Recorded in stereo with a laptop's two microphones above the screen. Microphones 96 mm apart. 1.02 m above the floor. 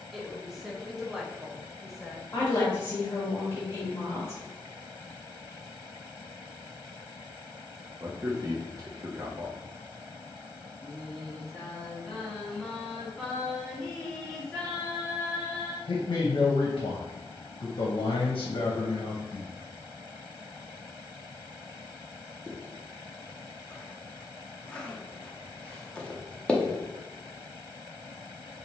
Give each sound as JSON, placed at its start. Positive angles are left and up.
{"t": 0.1, "sound": "a woman speaking", "side_deg": 0, "distance_m": 0.8}
{"t": 2.3, "sound": "a woman speaking", "side_deg": 35, "distance_m": 1.3}
{"t": 8.0, "sound": "a man speaking", "side_deg": -40, "distance_m": 0.5}
{"t": 10.8, "sound": "singing", "side_deg": 10, "distance_m": 1.1}
{"t": 15.9, "sound": "a man speaking", "side_deg": 60, "distance_m": 0.7}
{"t": 22.5, "sound": "a zipper", "side_deg": 10, "distance_m": 0.6}